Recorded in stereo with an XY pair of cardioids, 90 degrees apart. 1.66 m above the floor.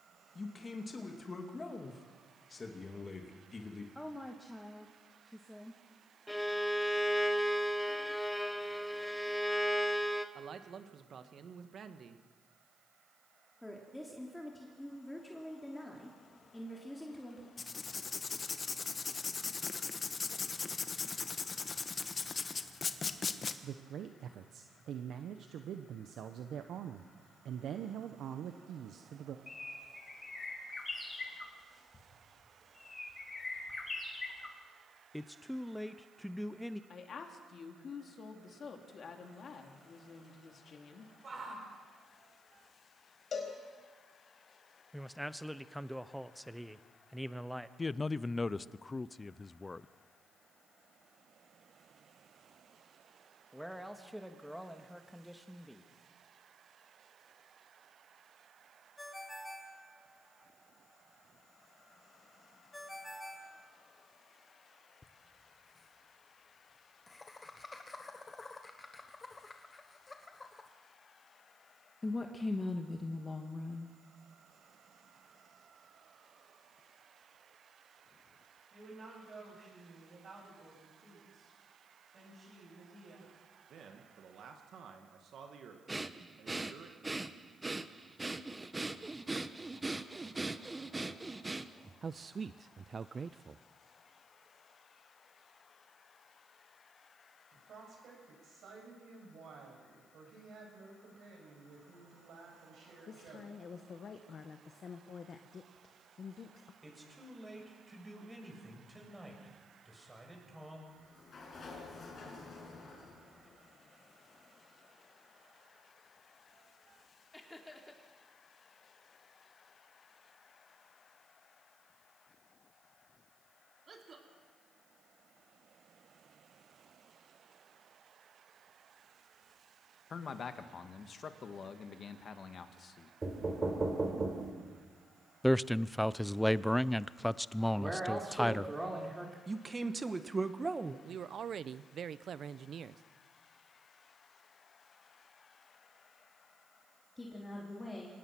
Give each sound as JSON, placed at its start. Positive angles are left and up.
{"t": 0.3, "sound": "a man speaking", "azimuth_deg": 40, "distance_m": 2.5}
{"t": 4.0, "sound": "a woman speaking", "azimuth_deg": 10, "distance_m": 1.7}
{"t": 6.3, "sound": "a violin", "azimuth_deg": 10, "distance_m": 1.5}
{"t": 10.3, "sound": "a man speaking", "azimuth_deg": -50, "distance_m": 1.7}
{"t": 13.6, "sound": "a woman speaking", "azimuth_deg": 15, "distance_m": 3.0}
{"t": 17.6, "sound": "writing", "azimuth_deg": 45, "distance_m": 1.3}
{"t": 23.6, "sound": "a man speaking", "azimuth_deg": -70, "distance_m": 1.1}
{"t": 29.5, "sound": "a bird", "azimuth_deg": 35, "distance_m": 3.5}
{"t": 35.1, "sound": "a man speaking", "azimuth_deg": 10, "distance_m": 0.8}
{"t": 36.9, "sound": "a woman speaking", "azimuth_deg": 60, "distance_m": 3.0}
{"t": 41.2, "sound": "a shout", "azimuth_deg": -35, "distance_m": 7.5}
{"t": 43.3, "sound": "a cowbell", "azimuth_deg": 60, "distance_m": 4.0}
{"t": 44.9, "sound": "a man speaking", "azimuth_deg": 5, "distance_m": 1.0}
{"t": 47.8, "sound": "a man speaking", "azimuth_deg": 35, "distance_m": 0.6}
{"t": 53.5, "sound": "a man speaking", "azimuth_deg": 5, "distance_m": 1.8}
{"t": 59.0, "sound": "a ringtone", "azimuth_deg": 20, "distance_m": 3.0}
{"t": 65.0, "sound": "laughter", "azimuth_deg": 35, "distance_m": 1.1}
{"t": 72.0, "sound": "a woman speaking", "azimuth_deg": 30, "distance_m": 1.5}
{"t": 78.7, "sound": "a woman speaking", "azimuth_deg": -40, "distance_m": 9.5}
{"t": 83.7, "sound": "a man speaking", "azimuth_deg": -65, "distance_m": 2.0}
{"t": 85.9, "sound": "breathing", "azimuth_deg": -10, "distance_m": 1.1}
{"t": 92.0, "sound": "a man speaking", "azimuth_deg": -35, "distance_m": 0.5}
{"t": 97.5, "sound": "a woman speaking", "azimuth_deg": -65, "distance_m": 9.5}
{"t": 103.1, "sound": "a woman speaking", "azimuth_deg": 60, "distance_m": 1.2}
{"t": 106.8, "sound": "a man speaking", "azimuth_deg": -10, "distance_m": 7.0}
{"t": 110.9, "sound": "a sliding door", "azimuth_deg": 60, "distance_m": 5.5}
{"t": 117.3, "sound": "laughter", "azimuth_deg": 25, "distance_m": 4.0}
{"t": 123.9, "sound": "a woman speaking", "azimuth_deg": -40, "distance_m": 4.5}
{"t": 130.1, "sound": "a man speaking", "azimuth_deg": 60, "distance_m": 1.6}
{"t": 133.2, "sound": "knocking", "azimuth_deg": -20, "distance_m": 3.5}
{"t": 135.4, "sound": "a man speaking", "azimuth_deg": 10, "distance_m": 0.6}
{"t": 137.8, "sound": "a man speaking", "azimuth_deg": -10, "distance_m": 4.5}
{"t": 139.5, "sound": "a man speaking", "azimuth_deg": -20, "distance_m": 1.4}
{"t": 141.1, "sound": "a man speaking", "azimuth_deg": -55, "distance_m": 0.8}
{"t": 147.2, "sound": "a woman speaking", "azimuth_deg": 30, "distance_m": 3.5}